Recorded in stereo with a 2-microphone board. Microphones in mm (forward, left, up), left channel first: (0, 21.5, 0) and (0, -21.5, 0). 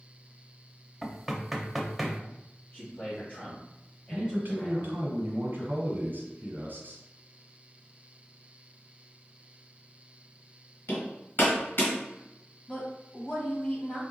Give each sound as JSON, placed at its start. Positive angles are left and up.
{"t": 1.0, "sound": "knocking", "side_deg": -5, "distance_m": 0.6}
{"t": 2.7, "sound": "a man speaking", "side_deg": 30, "distance_m": 1.8}
{"t": 4.1, "sound": "a man speaking", "side_deg": -45, "distance_m": 1.6}
{"t": 10.9, "sound": "hammering", "side_deg": 55, "distance_m": 1.9}
{"t": 12.7, "sound": "a woman speaking", "side_deg": 25, "distance_m": 1.4}